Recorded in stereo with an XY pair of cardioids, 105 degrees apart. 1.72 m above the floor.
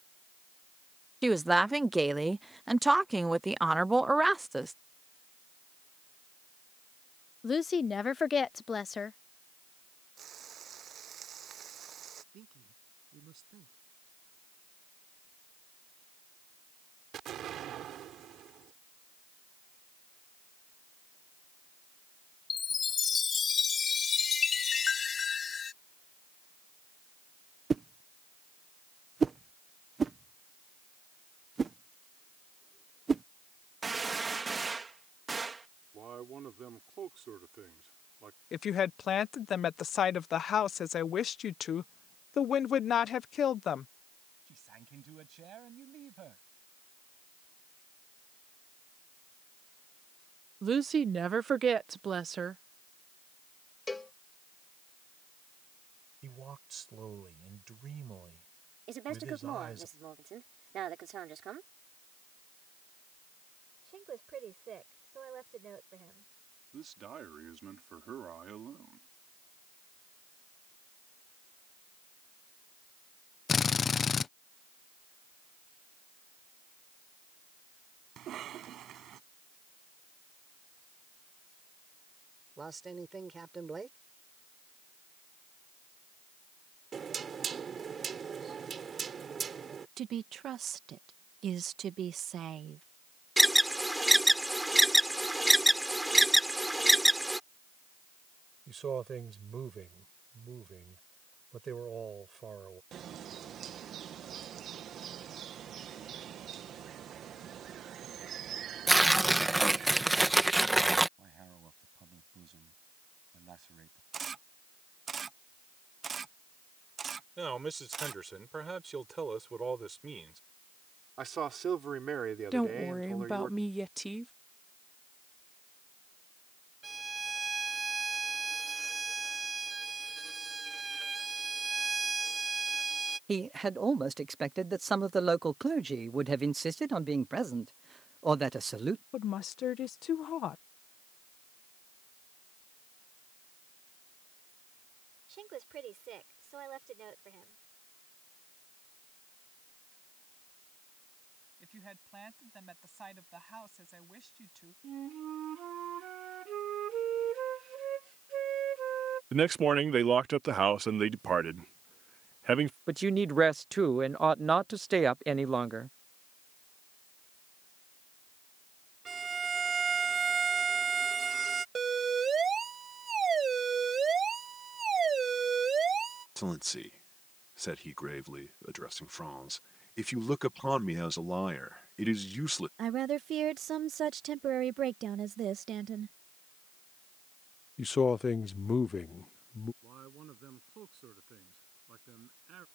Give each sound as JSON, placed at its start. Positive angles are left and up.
{"t": 1.2, "sound": "a woman speaking", "azimuth_deg": -10}
{"t": 7.4, "sound": "a woman speaking", "azimuth_deg": 35}
{"t": 10.2, "sound": "frying", "azimuth_deg": -55}
{"t": 12.3, "sound": "a man speaking", "azimuth_deg": -70}
{"t": 17.1, "sound": "an explosion", "azimuth_deg": -65}
{"t": 22.5, "sound": "a chime", "azimuth_deg": 40}
{"t": 27.7, "sound": "a whoosh", "azimuth_deg": -30}
{"t": 33.8, "sound": "a gunshot", "azimuth_deg": -25}
{"t": 35.9, "sound": "a man speaking", "azimuth_deg": -55}
{"t": 38.5, "sound": "a woman speaking", "azimuth_deg": 55}
{"t": 44.5, "sound": "a man speaking", "azimuth_deg": -65}
{"t": 50.6, "sound": "a woman speaking", "azimuth_deg": -45}
{"t": 53.9, "sound": "a cowbell", "azimuth_deg": 20}
{"t": 56.2, "sound": "a man speaking", "azimuth_deg": -50}
{"t": 58.9, "sound": "a woman speaking", "azimuth_deg": -65}
{"t": 63.9, "sound": "a woman speaking", "azimuth_deg": -50}
{"t": 66.7, "sound": "a man speaking", "azimuth_deg": -55}
{"t": 73.5, "sound": "a drill", "azimuth_deg": 40}
{"t": 78.2, "sound": "a cough", "azimuth_deg": -65}
{"t": 82.6, "sound": "a man speaking", "azimuth_deg": -25}
{"t": 86.9, "sound": "knocking", "azimuth_deg": -40}
{"t": 90.0, "sound": "a woman speaking", "azimuth_deg": -60}
{"t": 93.4, "sound": "an alarm", "azimuth_deg": -5}
{"t": 98.7, "sound": "a man speaking", "azimuth_deg": -45}
{"t": 102.9, "sound": "a bird", "azimuth_deg": -60}
{"t": 108.9, "sound": "tearing paper", "azimuth_deg": -10}
{"t": 111.2, "sound": "a man speaking", "azimuth_deg": -55}
{"t": 114.1, "sound": "a camera shutter", "azimuth_deg": -40}
{"t": 117.4, "sound": "a man speaking", "azimuth_deg": -25}
{"t": 121.2, "sound": "a man speaking", "azimuth_deg": -45}
{"t": 122.5, "sound": "a woman speaking", "azimuth_deg": -5}
{"t": 126.8, "sound": "a violin", "azimuth_deg": -25}
{"t": 133.3, "sound": "a man speaking", "azimuth_deg": -30}
{"t": 139.1, "sound": "a woman speaking", "azimuth_deg": 65}
{"t": 145.3, "sound": "a woman speaking", "azimuth_deg": -65}
{"t": 151.6, "sound": "a woman speaking", "azimuth_deg": -25}
{"t": 154.8, "sound": "a flute", "azimuth_deg": -65}
{"t": 159.3, "sound": "a man speaking", "azimuth_deg": -45}
{"t": 162.9, "sound": "a woman speaking", "azimuth_deg": -30}
{"t": 169.1, "sound": "a violin", "azimuth_deg": -35}
{"t": 171.8, "sound": "a siren", "azimuth_deg": -40}
{"t": 176.4, "sound": "a man speaking", "azimuth_deg": 0}
{"t": 182.8, "sound": "a woman speaking", "azimuth_deg": -65}
{"t": 187.8, "sound": "a man speaking", "azimuth_deg": 35}
{"t": 189.8, "sound": "a man speaking", "azimuth_deg": -65}